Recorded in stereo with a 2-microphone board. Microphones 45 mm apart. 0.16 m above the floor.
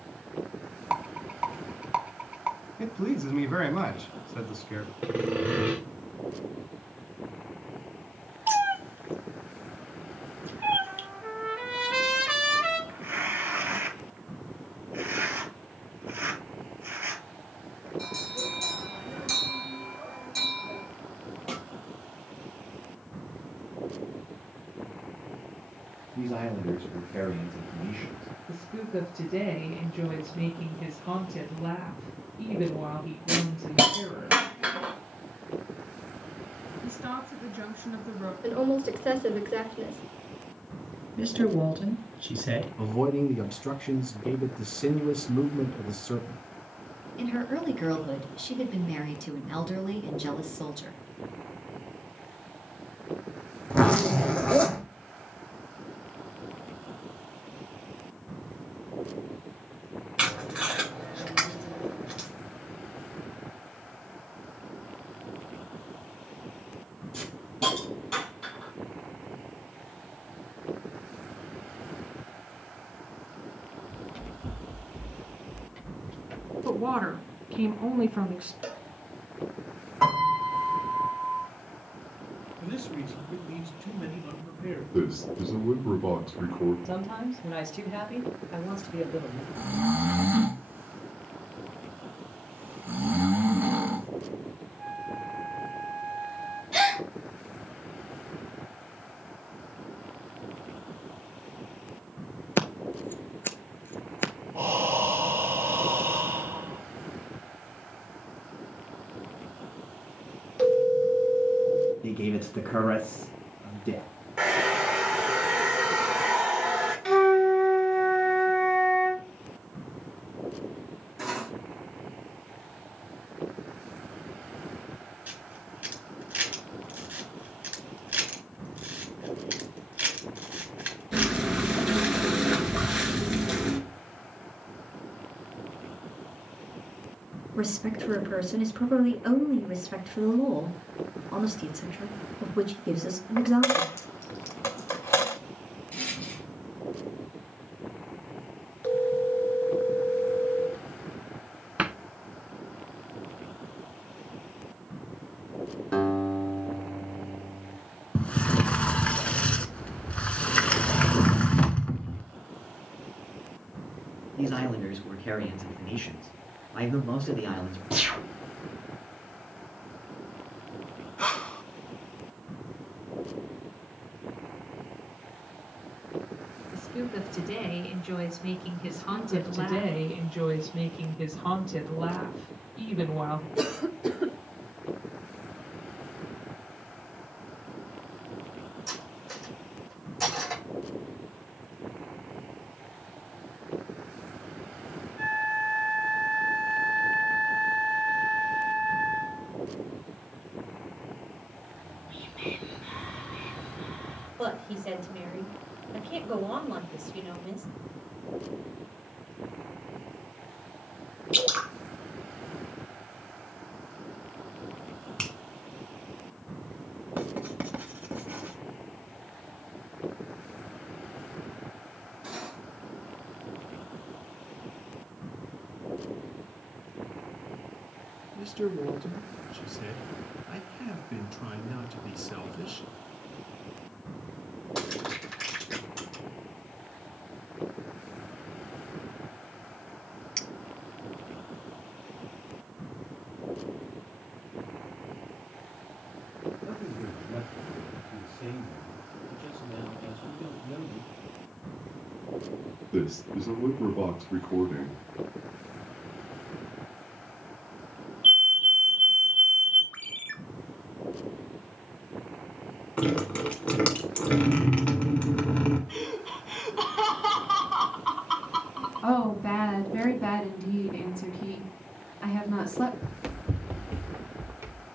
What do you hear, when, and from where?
0.9 s a rattle: 30° right (ahead or behind), 1.2 m
2.8 s a man speaking: 15° left (ahead or behind), 1.6 m
5.0 s sawing: 30° right (ahead or behind), 2.5 m
8.5 s a cat meowing: 55° right (ahead or behind), 0.5 m
10.9 s a trumpet: 15° right (ahead or behind), 3.5 m
12.9 s tearing paper: 55° right (ahead or behind), 1.7 m
18.0 s a bell: 10° left (ahead or behind), 3.5 m
21.5 s a snare drum: 10° left (ahead or behind), 2.5 m
26.1 s a man speaking: 10° left (ahead or behind), 2.5 m
28.5 s a woman speaking: centre (ahead or behind), 2.5 m
33.3 s a hiss: 30° right (ahead or behind), 2.5 m
36.8 s a woman speaking: 55° right (ahead or behind), 1.7 m
38.4 s a woman speaking: 40° right (ahead or behind), 1.7 m
41.2 s a man speaking: 30° right (ahead or behind), 1.9 m
42.8 s a man speaking: 20° left (ahead or behind), 1.1 m
47.2 s a woman speaking: 10° left (ahead or behind), 2.5 m
53.7 s a zipper: 25° left (ahead or behind), 2.5 m
60.2 s tape being pulled: 15° right (ahead or behind), 4.5 m
67.1 s a hiss: 10° left (ahead or behind), 5 m
73.9 s running footsteps: 15° right (ahead or behind), 5 m; by 76.5 s 5° right (ahead or behind), 6 m
76.7 s a woman speaking: 30° right (ahead or behind), 1.4 m
78.6 s a cowbell: 35° right (ahead or behind), 0.7 m
80.0 s a piano: centre (ahead or behind), 6.5 m
82.6 s a man speaking: 15° left (ahead or behind), 3 m
84.9 s a man speaking: 15° right (ahead or behind), 4 m
86.8 s a man speaking: 10° left (ahead or behind), 3 m
89.5 s snoring: 50° right (ahead or behind), 1.0 m
94.8 s a flute: 10° right (ahead or behind), 1.9 m
96.7 s a gasp: 5° right (ahead or behind), 4 m
102.6 s scissors: 55° left (ahead or behind), 0.6 m
104.5 s breathing: 70° right (ahead or behind), 0.5 m
110.6 s a phone ringing: 10° left (ahead or behind), 3 m
112.0 s a man speaking: 35° left (ahead or behind), 1.6 m
114.4 s a hair dryer: 20° right (ahead or behind), 3 m
117.0 s a flute: 15° left (ahead or behind), 1.0 m
121.2 s cutlery clinking: centre (ahead or behind), 5.5 m
125.3 s a camera shutter: 40° right (ahead or behind), 2.5 m
131.1 s breathing: 10° right (ahead or behind), 2 m
137.6 s a woman speaking: 15° right (ahead or behind), 2 m
143.4 s a dropped coin: 80° left, 0.8 m
145.9 s a rattle: 35° left (ahead or behind), 2.5 m
148.8 s a phone ringing: 50° left (ahead or behind), 1.5 m
151.8 s a cupboard door: 30° right (ahead or behind), 0.6 m
155.9 s a guitar: 25° left (ahead or behind), 1.4 m
158.2 s a sliding door: 30° left (ahead or behind), 0.6 m
164.4 s a man speaking: 25° left (ahead or behind), 2.5 m
167.9 s a gunshot: 15° right (ahead or behind), 3 m
171.2 s breathing: 30° left (ahead or behind), 0.6 m
176.7 s a woman speaking: 15° left (ahead or behind), 1.4 m
178.9 s a woman speaking: 5° right (ahead or behind), 5 m
183.6 s a cough: 15° right (ahead or behind), 6.5 m
188.9 s cutlery clinking: 5° left (ahead or behind), 5 m
195.2 s a flute: 15° left (ahead or behind), 5 m
201.7 s whispering: 20° left (ahead or behind), 1.5 m
204.4 s a woman speaking: 15° right (ahead or behind), 4 m
211.3 s dripping: 30° right (ahead or behind), 3 m
215.2 s a finger snap: 25° left (ahead or behind), 1.2 m
217.2 s writing: 45° right (ahead or behind), 1.3 m
222.2 s cutlery clinking: 15° right (ahead or behind), 3 m
228.3 s a man speaking: 10° right (ahead or behind), 1.9 m
234.8 s crushing: 5° left (ahead or behind), 6 m
240.4 s a clink: 20° left (ahead or behind), 0.6 m
246.6 s a man speaking: 10° left (ahead or behind), 4 m
252.9 s a man speaking: centre (ahead or behind), 3.5 m
258.2 s a fire alarm: 25° right (ahead or behind), 3 m
259.9 s a ringtone: 45° left (ahead or behind), 1.0 m
263.0 s dripping: 30° left (ahead or behind), 1.8 m
265.9 s laughter: centre (ahead or behind), 1.0 m
269.0 s a woman speaking: 25° left (ahead or behind), 1.4 m
273.0 s running footsteps: 5° left (ahead or behind), 0.6 m; by 274.8 s 70° right (ahead or behind), 1.5 m